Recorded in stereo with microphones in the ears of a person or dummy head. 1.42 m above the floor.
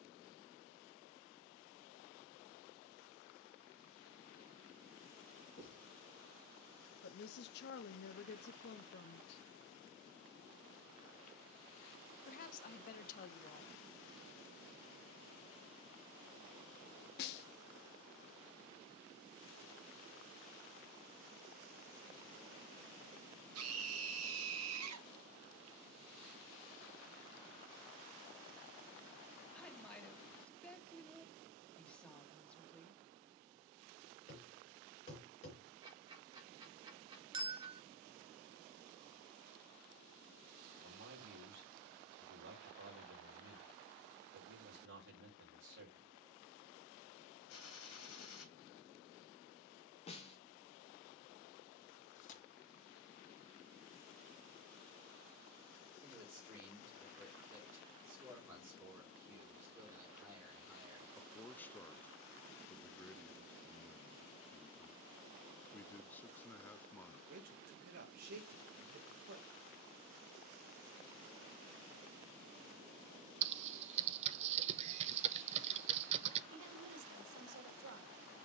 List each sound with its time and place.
5.6 s writing: 45° left (ahead or behind), 3.5 m
7.0 s a woman speaking: 60° left (ahead or behind), 0.6 m
12.2 s a woman speaking: 55° left (ahead or behind), 0.8 m
17.2 s a snare drum: 65° left (ahead or behind), 0.7 m
23.6 s a scream: 85° right, 1.3 m
29.5 s a woman speaking: 10° left (ahead or behind), 1.5 m
34.3 s a thud: 30° left (ahead or behind), 4 m
35.8 s ticking: 30° right (ahead or behind), 3 m
37.3 s a bell: 30° right (ahead or behind), 0.8 m
40.8 s a man speaking: 70° right (ahead or behind), 3 m
47.5 s a gunshot: 70° left (ahead or behind), 3 m
50.1 s a snare drum: 25° left (ahead or behind), 1.2 m
52.1 s tearing paper: 50° left (ahead or behind), 2 m
56.0 s a man speaking: 20° right (ahead or behind), 4.5 m
61.1 s a man speaking: 15° left (ahead or behind), 0.5 m
67.3 s a man speaking: 60° right (ahead or behind), 1.9 m
73.4 s typing on a keyboard: 35° right (ahead or behind), 0.6 m
76.5 s a woman speaking: 75° right (ahead or behind), 2.5 m